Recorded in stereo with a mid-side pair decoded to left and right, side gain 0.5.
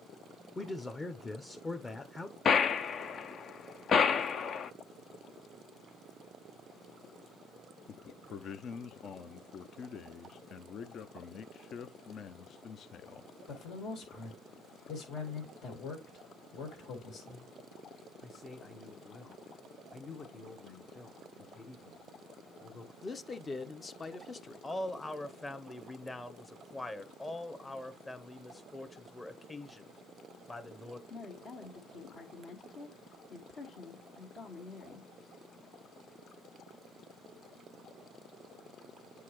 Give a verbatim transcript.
We desire this or that out. Provisions on for two days and rigged up a makeshift mast and sail. But for the most part, this remnant that worked, worked hopelessly. I say I knew it well. I knew what the old man felt and pitied them. Although this they did in spite of history. All our family renown was acquired. All our family misfortunes were occasioned by the North. Mary Ellen became argumentative, impatient, and domineering.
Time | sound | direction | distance
0.6 | a man speaking | 20° left | 0.9 m
2.5 | a gunshot | 50° left | 0.6 m
7.9 | a man speaking | 55° left | 0.7 m
13.5 | a man speaking | 70° left | 2.5 m
18.2 | a man speaking | 45° left | 1.3 m
23.0 | a man speaking | 30° left | 0.8 m
24.6 | a man speaking | 20° left | 1.2 m
31.1 | a woman speaking | 60° left | 2 m